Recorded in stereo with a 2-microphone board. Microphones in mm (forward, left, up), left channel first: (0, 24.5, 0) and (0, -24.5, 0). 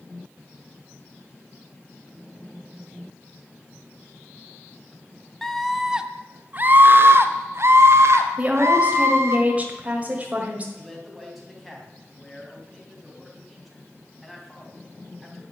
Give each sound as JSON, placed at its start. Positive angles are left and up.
{"t": 5.4, "sound": "a scream", "side_deg": 10, "distance_m": 0.9}
{"t": 8.4, "sound": "a woman speaking", "side_deg": -25, "distance_m": 1.7}
{"t": 10.8, "sound": "a man speaking", "side_deg": 0, "distance_m": 3.0}